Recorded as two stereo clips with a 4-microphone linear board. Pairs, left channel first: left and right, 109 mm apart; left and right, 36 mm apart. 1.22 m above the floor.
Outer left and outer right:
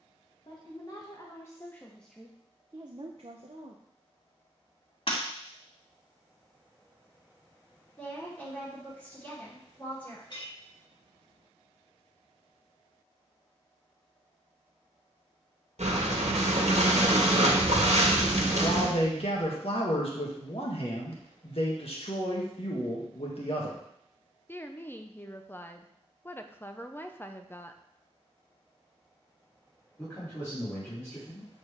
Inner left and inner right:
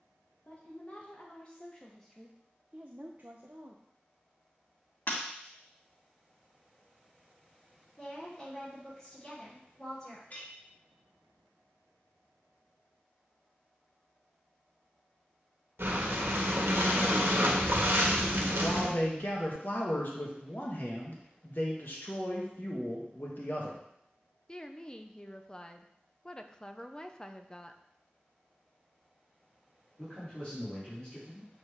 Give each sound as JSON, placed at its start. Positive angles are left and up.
{"t": 0.5, "sound": "a woman speaking", "side_deg": 40, "distance_m": 1.4}
{"t": 5.1, "sound": "breaking glass", "side_deg": 55, "distance_m": 2.5}
{"t": 8.0, "sound": "a woman speaking", "side_deg": 15, "distance_m": 3.5}
{"t": 10.3, "sound": "a clink", "side_deg": 45, "distance_m": 1.5}
{"t": 15.8, "sound": "breathing", "side_deg": -85, "distance_m": 1.2}
{"t": 18.6, "sound": "a man speaking", "side_deg": 60, "distance_m": 1.8}
{"t": 24.5, "sound": "a woman speaking", "side_deg": 20, "distance_m": 0.6}
{"t": 30.0, "sound": "a man speaking", "side_deg": 20, "distance_m": 3.5}